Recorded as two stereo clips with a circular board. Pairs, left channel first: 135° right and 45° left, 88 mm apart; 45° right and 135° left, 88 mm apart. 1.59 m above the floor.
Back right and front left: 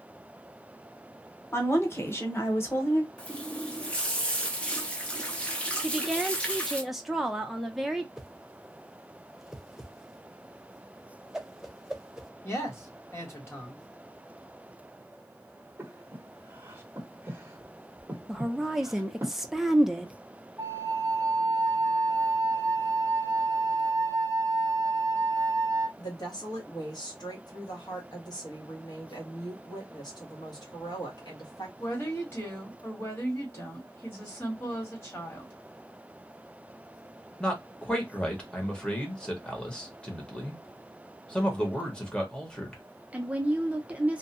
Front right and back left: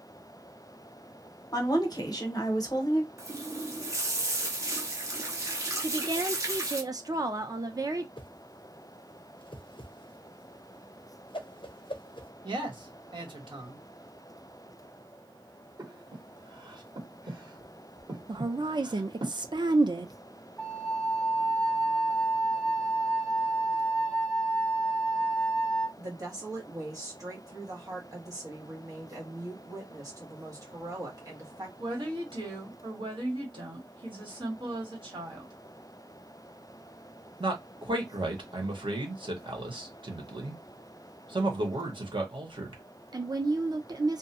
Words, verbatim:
On one occasion, I was holding a... He began teaching Estrella on the very... Yes, answered Tom. The horizon expanded. The desolate way straight through the heart of the city remained a mute witness to the most heroic and effective... Whether you do or whether you don't, he's as simple as a child. Not quite right, I'm afraid, said Alice timidly. Some of the words have got altered. And when you looked at Miss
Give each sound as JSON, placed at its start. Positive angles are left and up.
{"t": 1.5, "sound": "a woman speaking", "azimuth_deg": -80, "distance_m": 0.9}
{"t": 3.2, "sound": "a running tap", "azimuth_deg": 155, "distance_m": 0.7}
{"t": 5.8, "sound": "a woman speaking", "azimuth_deg": 130, "distance_m": 0.6}
{"t": 8.2, "sound": "a whoosh", "azimuth_deg": -40, "distance_m": 0.5}
{"t": 12.4, "sound": "a man speaking", "azimuth_deg": 165, "distance_m": 1.2}
{"t": 15.8, "sound": "breathing", "azimuth_deg": 105, "distance_m": 0.8}
{"t": 18.3, "sound": "a woman speaking", "azimuth_deg": 130, "distance_m": 0.5}
{"t": 20.6, "sound": "a flute", "azimuth_deg": 30, "distance_m": 0.5}
{"t": 26.0, "sound": "a woman speaking", "azimuth_deg": -175, "distance_m": 1.1}
{"t": 31.8, "sound": "a woman speaking", "azimuth_deg": 160, "distance_m": 1.7}
{"t": 37.4, "sound": "a man speaking", "azimuth_deg": 145, "distance_m": 1.1}
{"t": 43.1, "sound": "a woman speaking", "azimuth_deg": 115, "distance_m": 0.6}